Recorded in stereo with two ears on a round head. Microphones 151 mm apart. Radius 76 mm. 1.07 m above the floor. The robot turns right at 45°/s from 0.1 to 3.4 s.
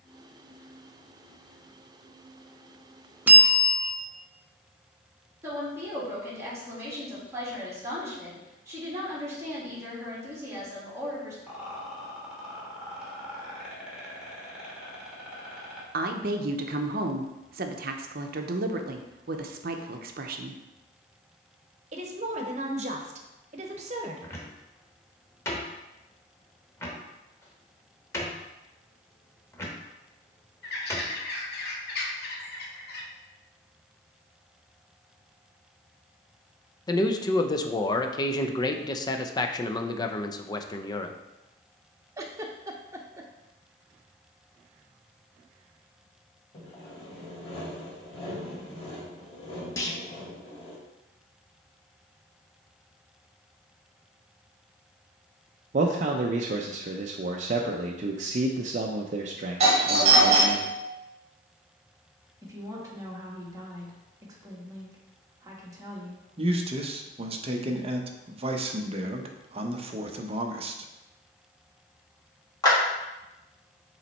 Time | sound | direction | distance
3.3 | a bell | 10° right (ahead or behind) | 0.7 m
5.4 | a woman speaking | 15° right (ahead or behind) | 2.5 m
11.5 | a rattle | 5° right (ahead or behind) | 2 m
15.9 | a woman speaking | 55° right (ahead or behind) | 0.7 m
21.9 | a woman speaking | 40° right (ahead or behind) | 0.8 m
24.2 | a cupboard door | 15° left (ahead or behind) | 1.0 m
30.6 | a bird | 70° left (ahead or behind) | 1.0 m
36.9 | a man speaking | 25° left (ahead or behind) | 0.6 m
42.2 | a giggle | 20° right (ahead or behind) | 0.6 m
46.5 | sawing | 35° left (ahead or behind) | 2.0 m
49.8 | a clunk | 20° left (ahead or behind) | 0.7 m
55.7 | a man speaking | 45° right (ahead or behind) | 0.5 m
59.6 | a doorbell | 35° right (ahead or behind) | 1.7 m
62.4 | a woman speaking | 20° right (ahead or behind) | 1.7 m
66.4 | a man speaking | 35° right (ahead or behind) | 0.8 m
72.6 | a clap | 20° left (ahead or behind) | 1.6 m